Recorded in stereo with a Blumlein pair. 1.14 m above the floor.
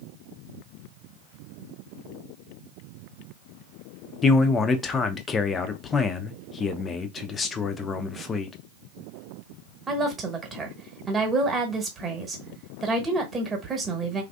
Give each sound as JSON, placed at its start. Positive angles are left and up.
{"t": 4.2, "sound": "a man speaking", "azimuth_deg": 20, "distance_m": 0.5}
{"t": 9.9, "sound": "a woman speaking", "azimuth_deg": -20, "distance_m": 1.2}